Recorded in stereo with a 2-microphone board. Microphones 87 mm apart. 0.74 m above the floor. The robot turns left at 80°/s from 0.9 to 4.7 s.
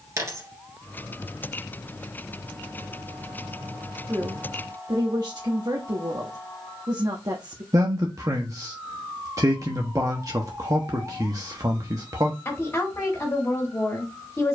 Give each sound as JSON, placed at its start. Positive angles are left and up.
{"t": 0.2, "sound": "a dropped coin", "side_deg": -35, "distance_m": 1.7}
{"t": 4.1, "sound": "a woman speaking", "side_deg": -25, "distance_m": 1.1}
{"t": 7.7, "sound": "a man speaking", "side_deg": -40, "distance_m": 0.8}
{"t": 12.4, "sound": "a woman speaking", "side_deg": 25, "distance_m": 2.5}